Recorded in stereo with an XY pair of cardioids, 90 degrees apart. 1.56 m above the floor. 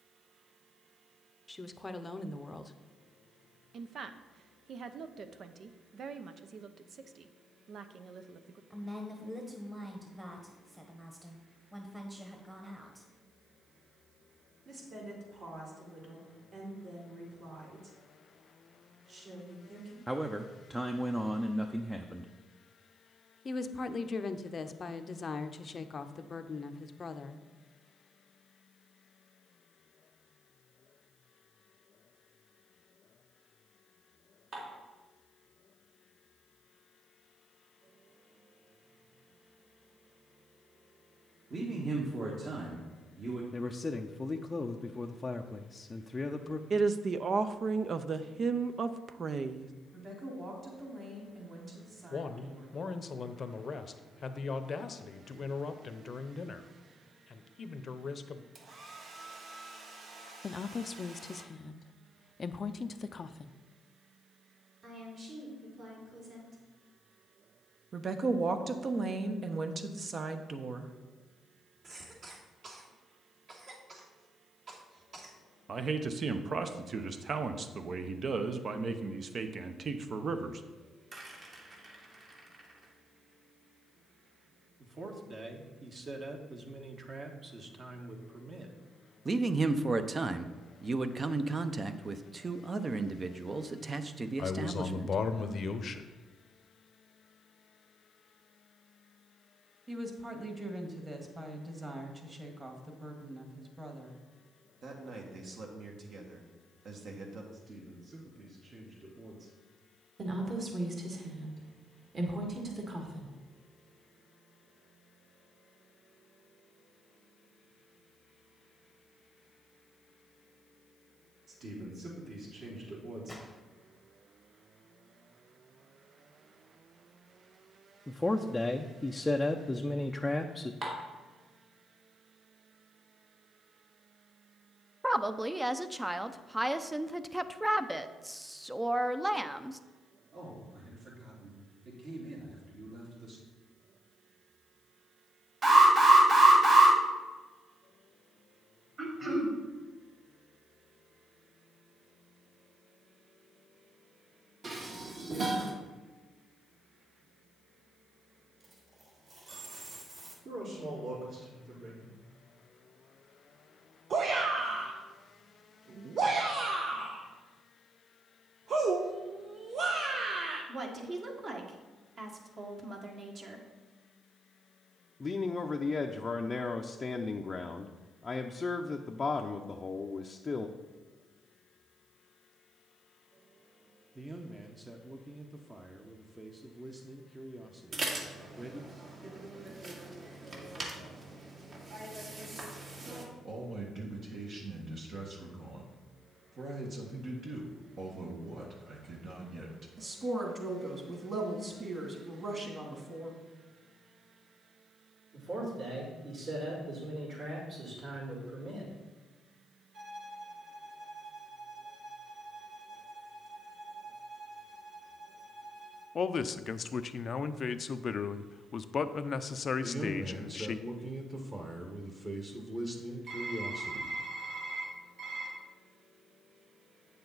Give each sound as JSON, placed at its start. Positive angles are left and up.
{"t": 1.5, "sound": "a woman speaking", "azimuth_deg": 20, "distance_m": 0.7}
{"t": 3.7, "sound": "a woman speaking", "azimuth_deg": -65, "distance_m": 0.7}
{"t": 8.7, "sound": "a woman speaking", "azimuth_deg": -15, "distance_m": 1.3}
{"t": 14.7, "sound": "a woman speaking", "azimuth_deg": -65, "distance_m": 4.0}
{"t": 20.1, "sound": "a man speaking", "azimuth_deg": -10, "distance_m": 0.6}
{"t": 23.4, "sound": "a woman speaking", "azimuth_deg": 40, "distance_m": 0.7}
{"t": 34.5, "sound": "dishes clattering", "azimuth_deg": -65, "distance_m": 3.0}
{"t": 41.5, "sound": "a man speaking", "azimuth_deg": -50, "distance_m": 1.7}
{"t": 43.5, "sound": "a man speaking", "azimuth_deg": 25, "distance_m": 0.5}
{"t": 46.7, "sound": "a woman speaking", "azimuth_deg": -50, "distance_m": 0.6}
{"t": 49.9, "sound": "a woman speaking", "azimuth_deg": -45, "distance_m": 4.0}
{"t": 52.1, "sound": "a man speaking", "azimuth_deg": 45, "distance_m": 0.8}
{"t": 58.5, "sound": "a hair dryer", "azimuth_deg": -65, "distance_m": 1.3}
{"t": 60.4, "sound": "a woman speaking", "azimuth_deg": 40, "distance_m": 0.5}
{"t": 64.8, "sound": "a woman speaking", "azimuth_deg": -60, "distance_m": 4.5}
{"t": 67.9, "sound": "a woman speaking", "azimuth_deg": -50, "distance_m": 0.9}
{"t": 71.8, "sound": "a cough", "azimuth_deg": -60, "distance_m": 3.0}
{"t": 75.7, "sound": "a man speaking", "azimuth_deg": -50, "distance_m": 0.8}
{"t": 81.1, "sound": "a rattle", "azimuth_deg": -50, "distance_m": 2.0}
{"t": 84.8, "sound": "a man speaking", "azimuth_deg": -45, "distance_m": 1.4}
{"t": 89.2, "sound": "a man speaking", "azimuth_deg": -35, "distance_m": 0.7}
{"t": 94.4, "sound": "a man speaking", "azimuth_deg": 55, "distance_m": 0.8}
{"t": 99.9, "sound": "a woman speaking", "azimuth_deg": -25, "distance_m": 1.7}
{"t": 104.8, "sound": "a man speaking", "azimuth_deg": -60, "distance_m": 1.8}
{"t": 107.5, "sound": "a man speaking", "azimuth_deg": -40, "distance_m": 3.5}
{"t": 110.2, "sound": "a woman speaking", "azimuth_deg": -40, "distance_m": 1.9}
{"t": 121.5, "sound": "a man speaking", "azimuth_deg": -65, "distance_m": 3.5}
{"t": 123.3, "sound": "a gunshot", "azimuth_deg": 5, "distance_m": 1.0}
{"t": 128.1, "sound": "a man speaking", "azimuth_deg": 15, "distance_m": 0.5}
{"t": 130.8, "sound": "dishes clattering", "azimuth_deg": -50, "distance_m": 2.5}
{"t": 135.0, "sound": "a woman speaking", "azimuth_deg": -10, "distance_m": 0.6}
{"t": 140.3, "sound": "a man speaking", "azimuth_deg": -60, "distance_m": 3.5}
{"t": 145.6, "sound": "an alarm", "azimuth_deg": -50, "distance_m": 4.0}
{"t": 149.0, "sound": "throat clearing", "azimuth_deg": -40, "distance_m": 2.5}
{"t": 154.6, "sound": "dishes clattering", "azimuth_deg": -50, "distance_m": 1.6}
{"t": 158.6, "sound": "a dropped coin", "azimuth_deg": -50, "distance_m": 3.5}
{"t": 160.4, "sound": "a man speaking", "azimuth_deg": -70, "distance_m": 4.0}
{"t": 164.1, "sound": "a shout", "azimuth_deg": -65, "distance_m": 1.1}
{"t": 170.7, "sound": "a woman speaking", "azimuth_deg": -45, "distance_m": 1.7}
{"t": 175.2, "sound": "a man speaking", "azimuth_deg": 35, "distance_m": 0.6}
{"t": 184.2, "sound": "a man speaking", "azimuth_deg": -20, "distance_m": 0.9}
{"t": 187.9, "sound": "dishes clattering", "azimuth_deg": -55, "distance_m": 2.0}
{"t": 193.4, "sound": "a man speaking", "azimuth_deg": -60, "distance_m": 1.5}
{"t": 200.0, "sound": "a woman speaking", "azimuth_deg": -35, "distance_m": 3.0}
{"t": 205.3, "sound": "a man speaking", "azimuth_deg": -65, "distance_m": 4.0}
{"t": 209.9, "sound": "a violin", "azimuth_deg": -55, "distance_m": 2.5}
{"t": 216.2, "sound": "a man speaking", "azimuth_deg": 50, "distance_m": 0.5}
{"t": 219.8, "sound": "a man speaking", "azimuth_deg": -30, "distance_m": 1.4}
{"t": 223.3, "sound": "typing on a keyboard", "azimuth_deg": -70, "distance_m": 4.5}